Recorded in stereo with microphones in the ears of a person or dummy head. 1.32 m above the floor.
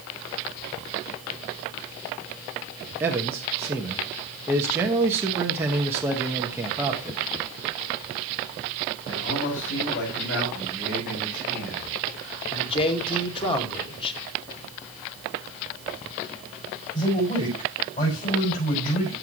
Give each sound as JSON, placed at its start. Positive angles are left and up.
{"t": 3.0, "sound": "a man speaking", "side_deg": -10, "distance_m": 1.4}
{"t": 9.1, "sound": "a man speaking", "side_deg": 85, "distance_m": 5.5}
{"t": 12.5, "sound": "a man speaking", "side_deg": 30, "distance_m": 1.8}
{"t": 16.9, "sound": "a man speaking", "side_deg": 50, "distance_m": 6.0}